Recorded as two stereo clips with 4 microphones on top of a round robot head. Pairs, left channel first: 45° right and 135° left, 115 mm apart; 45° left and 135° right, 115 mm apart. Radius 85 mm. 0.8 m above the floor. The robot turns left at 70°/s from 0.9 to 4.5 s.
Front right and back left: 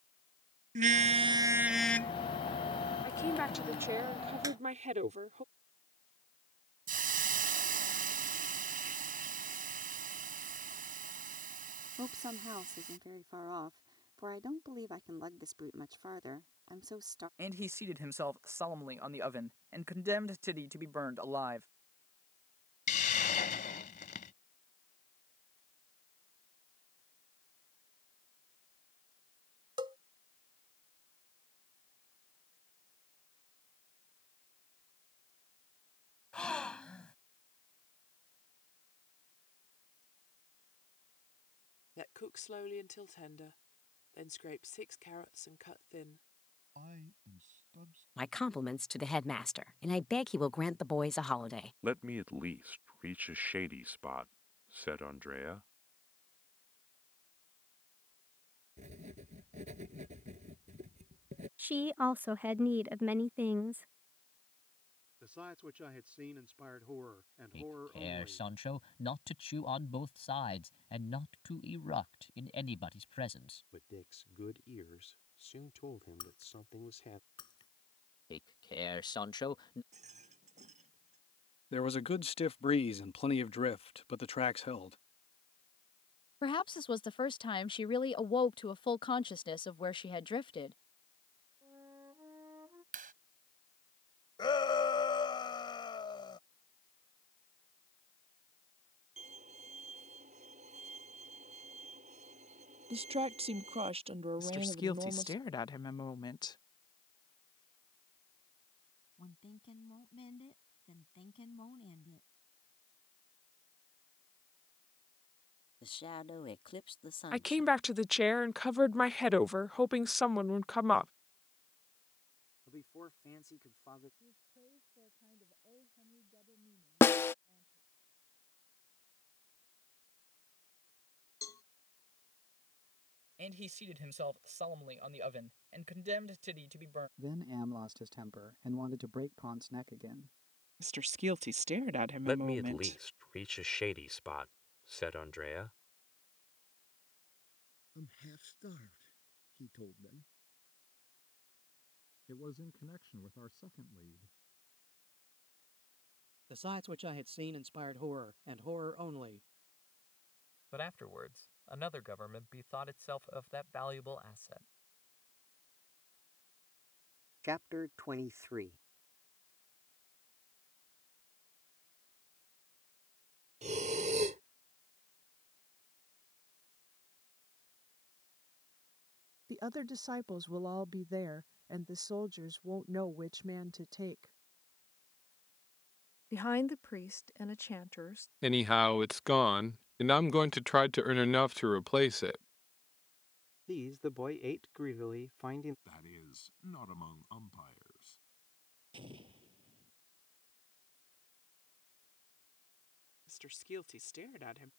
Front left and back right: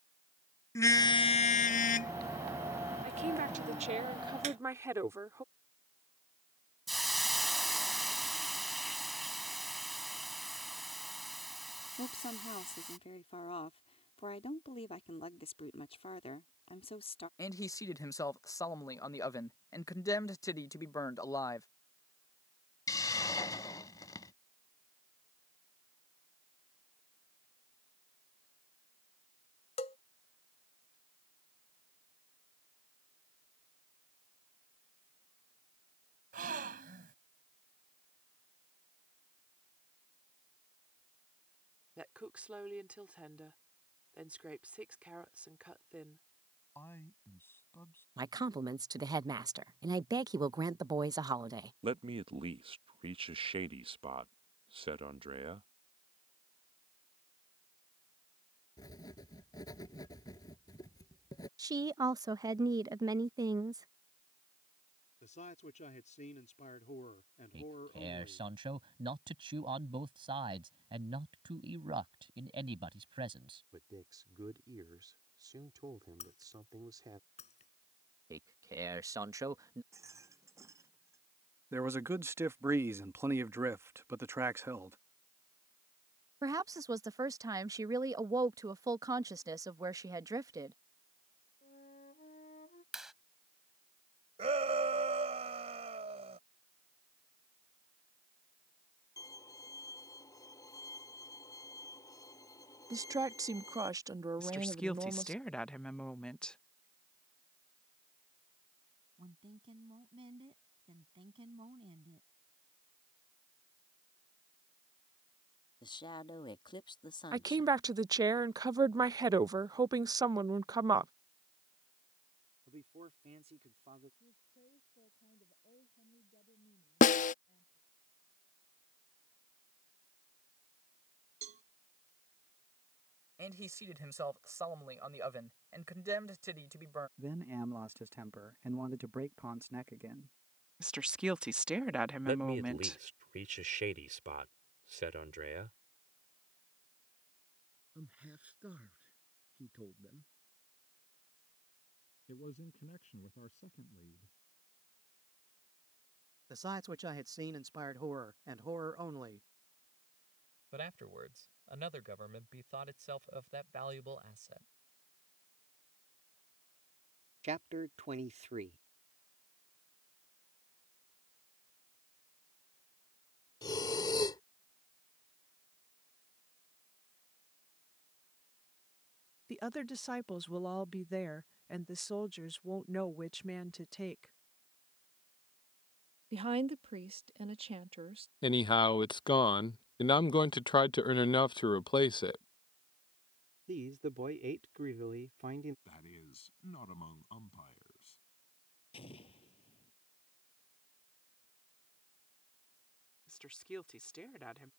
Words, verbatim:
I came back to the chair and covered my head over. Hopesun House isn't very far off, for I don't believe I can lug this brute much farther. I'm so starved. And he seated himself solemnly on the oven, and condemned Tiddy to be burned alive. Let cook slowly until tender, then scrape six carrots and cut thin. My compliments to the headmaster, and I beg he will grant the boys a holiday. Let me at least reach a shady spot, said Andrea. She also had need of many things. The sights which I had seen inspired horror, and Take horror care, only. Sancho, not to chew on both sides, and not to eruct in anybody's presence. But Dick's good ears soon told him that something was happening. Take care, Sancho. There was a good stiff breeze and plenty of drift, but the tracks held. Perhaps this was the first time she really awoke to a full consciousness of where she had drifted. This tract seemed crushed under a rain of enormous... Mister Skeelty stared at him a moment. When thinking won't mend it, then thinking won't end it. The shadow eclipsed the sun. I came back to the chair and covered my head over, hoping someone would come up. Before Fancy could fog it... He was praised for a kind of O. Henry double meaning. And he seated himself solemnly on the oven, and condemned Tiddy to be burnt. Then Am lost his temper, and wanted to break Pont's neck again. Mister Skeelty stared at him Let a moment. Let me at least reach a shady spot, said Andrea. I'm half-starved, he told them. It was in connection with our second lead. The sights which I had seen inspired horror, and horror only. But afterwards, another government bethought itself of that valuable asset. Chapter twenty-three. The other disciples will all be there, and the soldiers won't know which man to take. Behind the priest and a chanter's. Anyhow, it's gone, and I'm going to try to earn enough to replace it. These the boy ate greedily, finding... That is, not among umpires. Mister Skeelty stared at him.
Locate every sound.
0.8 s a car horn: 110° left; by 2.1 s 25° left
3.0 s a woman speaking: 100° right; by 5.4 s 155° left
4.4 s a squeak: 160° right; by 4.6 s 165° right
6.9 s a hiss: 135° left
12.0 s a woman speaking: 80° left
17.4 s a man speaking: 85° left
22.9 s a hiss: 15° right
29.8 s a bell: 80° left
36.3 s a gasp: 125° right
42.0 s a woman speaking: 55° right
46.8 s a man speaking: 115° left
48.2 s a woman speaking: 125° right
51.8 s a man speaking: 150° right
58.8 s writing: 105° left
61.6 s a woman speaking: 160° right
65.2 s a man speaking: 55° left
67.5 s a man speaking: 85° right
73.7 s a man speaking: 75° right
76.2 s breaking glass: 10° left
78.3 s a man speaking: 85° right
79.9 s a rattle: 160° left
81.7 s a man speaking: 70° right
86.4 s a woman speaking: 80° right
91.6 s a flute: 65° left
92.9 s a clap: 140° left
94.4 s a shout: 95° right
99.2 s a violin: 105° left
102.9 s a woman speaking: 165° left
104.4 s a woman speaking: 35° right
109.2 s a woman speaking: 85° right
115.8 s a woman speaking: 5° right
117.3 s a woman speaking: 140° right
122.7 s a man speaking: 105° right
124.2 s a woman speaking: 70° left
127.0 s a snare drum: 30° left
131.4 s a cowbell: 105° right
133.4 s a man speaking: 160° left
137.2 s a man speaking: 165° left
140.8 s a woman speaking: 145° left
142.2 s a man speaking: 130° right
147.9 s a man speaking: 55° right
152.3 s a man speaking: 15° left
156.5 s a man speaking: 170° left
160.7 s a man speaking: 120° right
167.4 s a man speaking: 160° right
173.6 s breathing: 100° left
179.5 s a woman speaking: 130° left
186.3 s a woman speaking: 110° right
188.4 s a man speaking: 45° left
193.7 s a man speaking: 135° right
195.8 s a man speaking: 5° left
198.9 s an explosion: 85° left
203.3 s a woman speaking: 40° right